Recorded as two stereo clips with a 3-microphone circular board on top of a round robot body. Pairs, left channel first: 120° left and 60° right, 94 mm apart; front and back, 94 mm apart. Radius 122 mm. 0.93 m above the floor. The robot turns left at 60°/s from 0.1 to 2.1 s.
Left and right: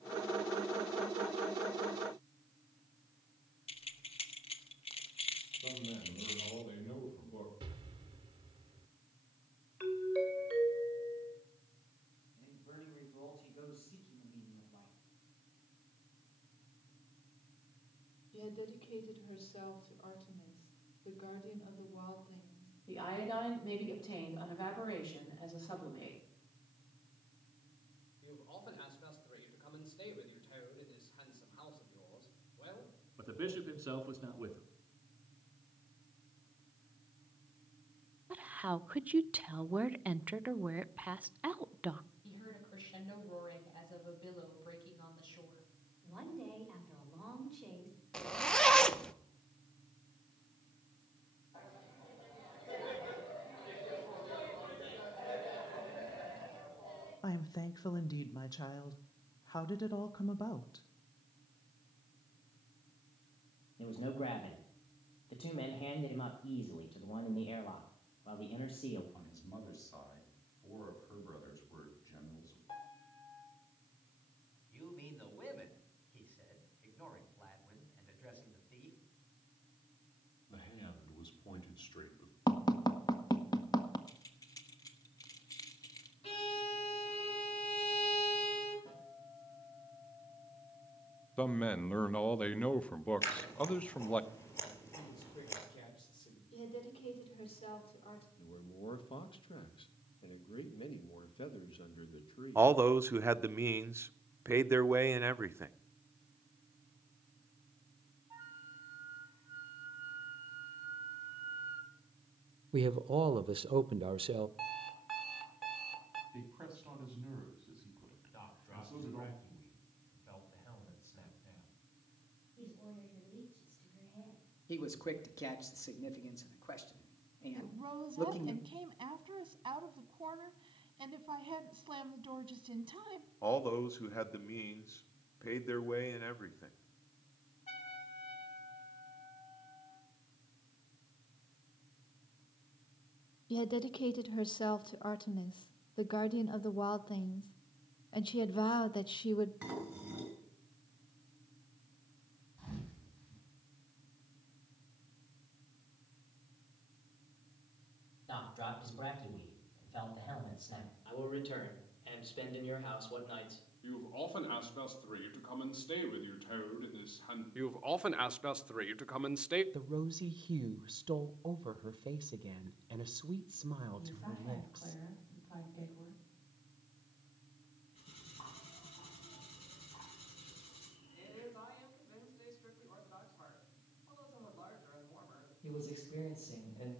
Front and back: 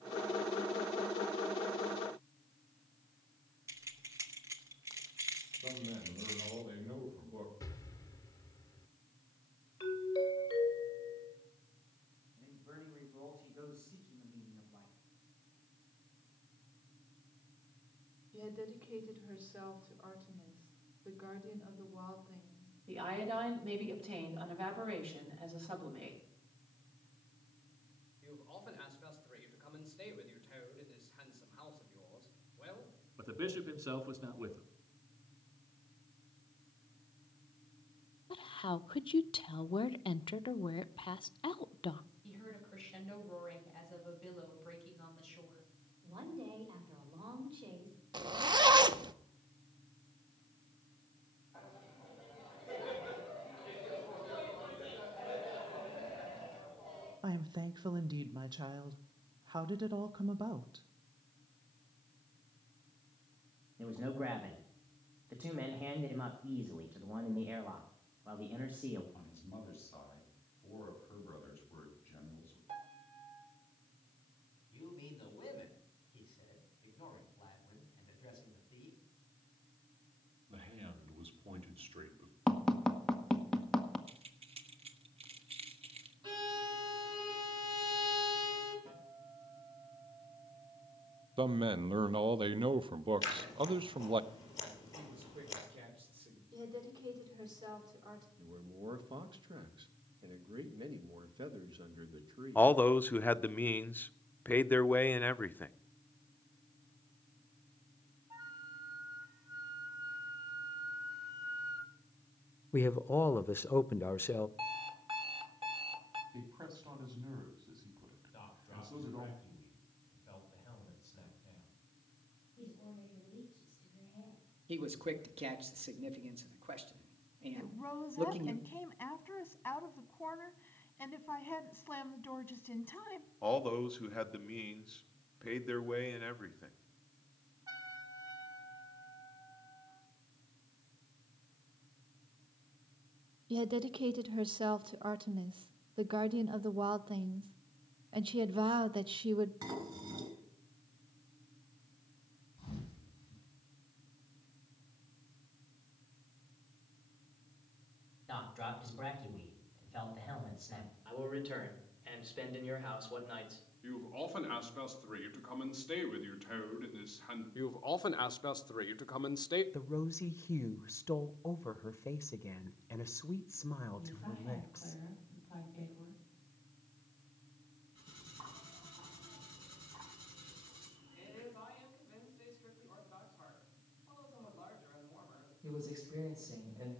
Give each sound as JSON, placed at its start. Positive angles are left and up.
{"t": 3.7, "sound": "keys jangling", "azimuth_deg": 120, "distance_m": 1.0}
{"t": 5.6, "sound": "a man speaking", "azimuth_deg": 130, "distance_m": 4.0}
{"t": 7.6, "sound": "an explosion", "azimuth_deg": -40, "distance_m": 0.6}
{"t": 9.8, "sound": "a doorbell", "azimuth_deg": 45, "distance_m": 3.0}
{"t": 12.4, "sound": "a man speaking", "azimuth_deg": 115, "distance_m": 5.5}
{"t": 18.3, "sound": "a woman speaking", "azimuth_deg": 105, "distance_m": 2.5}
{"t": 22.9, "sound": "a woman speaking", "azimuth_deg": 165, "distance_m": 6.5}
{"t": 28.2, "sound": "a man speaking", "azimuth_deg": 90, "distance_m": 3.5}
{"t": 33.2, "sound": "a man speaking", "azimuth_deg": -125, "distance_m": 1.9}
{"t": 38.3, "sound": "a woman speaking", "azimuth_deg": 15, "distance_m": 0.6}
{"t": 42.2, "sound": "a woman speaking", "azimuth_deg": 85, "distance_m": 6.5}
{"t": 46.0, "sound": "a woman speaking", "azimuth_deg": -150, "distance_m": 3.5}
{"t": 48.1, "sound": "a zipper", "azimuth_deg": -160, "distance_m": 0.8}
{"t": 51.5, "sound": "laughter", "azimuth_deg": 90, "distance_m": 7.0}
{"t": 57.2, "sound": "a woman speaking", "azimuth_deg": 155, "distance_m": 0.7}
{"t": 63.8, "sound": "a man speaking", "azimuth_deg": 110, "distance_m": 1.6}
{"t": 69.1, "sound": "a man speaking", "azimuth_deg": 70, "distance_m": 7.0}
{"t": 72.7, "sound": "a piano", "azimuth_deg": 160, "distance_m": 3.0}
{"t": 74.7, "sound": "a man speaking", "azimuth_deg": 45, "distance_m": 4.5}
{"t": 80.5, "sound": "a man speaking", "azimuth_deg": 165, "distance_m": 2.5}
{"t": 82.5, "sound": "tapping", "azimuth_deg": 85, "distance_m": 1.3}
{"t": 84.1, "sound": "keys jangling", "azimuth_deg": 170, "distance_m": 1.1}
{"t": 86.2, "sound": "a violin", "azimuth_deg": 140, "distance_m": 3.5}
{"t": 88.8, "sound": "a guitar", "azimuth_deg": 165, "distance_m": 6.0}
{"t": 91.4, "sound": "a man speaking", "azimuth_deg": -165, "distance_m": 0.6}
{"t": 93.2, "sound": "scissors", "azimuth_deg": 55, "distance_m": 4.5}
{"t": 94.9, "sound": "a man speaking", "azimuth_deg": 160, "distance_m": 4.0}
{"t": 96.5, "sound": "a woman speaking", "azimuth_deg": 135, "distance_m": 4.5}
{"t": 98.4, "sound": "a man speaking", "azimuth_deg": 145, "distance_m": 1.5}
{"t": 102.5, "sound": "a man speaking", "azimuth_deg": -45, "distance_m": 0.6}
{"t": 108.3, "sound": "a flute", "azimuth_deg": -130, "distance_m": 1.7}
{"t": 112.7, "sound": "a man speaking", "azimuth_deg": -65, "distance_m": 0.5}
{"t": 114.6, "sound": "an alarm clock", "azimuth_deg": -150, "distance_m": 1.9}
{"t": 116.3, "sound": "a woman speaking", "azimuth_deg": -140, "distance_m": 2.5}
{"t": 118.3, "sound": "a man speaking", "azimuth_deg": 60, "distance_m": 6.0}
{"t": 122.6, "sound": "a woman speaking", "azimuth_deg": 50, "distance_m": 5.0}
{"t": 124.7, "sound": "a man speaking", "azimuth_deg": 180, "distance_m": 1.6}
{"t": 127.5, "sound": "a woman speaking", "azimuth_deg": -70, "distance_m": 0.9}
{"t": 133.4, "sound": "a man speaking", "azimuth_deg": 80, "distance_m": 1.1}
{"t": 137.7, "sound": "a trumpet", "azimuth_deg": 125, "distance_m": 1.5}
{"t": 143.5, "sound": "a woman speaking", "azimuth_deg": 150, "distance_m": 0.6}
{"t": 149.6, "sound": "dishes clattering", "azimuth_deg": -135, "distance_m": 3.5}
{"t": 152.6, "sound": "a thud", "azimuth_deg": 40, "distance_m": 4.5}
{"t": 158.3, "sound": "a man speaking", "azimuth_deg": 90, "distance_m": 7.0}
{"t": 161.1, "sound": "a man speaking", "azimuth_deg": 100, "distance_m": 4.0}
{"t": 163.8, "sound": "a man speaking", "azimuth_deg": 95, "distance_m": 3.0}
{"t": 167.6, "sound": "a man speaking", "azimuth_deg": 15, "distance_m": 0.8}
{"t": 169.7, "sound": "a woman speaking", "azimuth_deg": -55, "distance_m": 0.7}
{"t": 174.0, "sound": "a woman speaking", "azimuth_deg": 70, "distance_m": 8.0}
{"t": 177.9, "sound": "cutlery clinking", "azimuth_deg": 140, "distance_m": 5.0}
{"t": 181.2, "sound": "a man speaking", "azimuth_deg": 70, "distance_m": 8.5}
{"t": 185.6, "sound": "a man speaking", "azimuth_deg": 120, "distance_m": 4.5}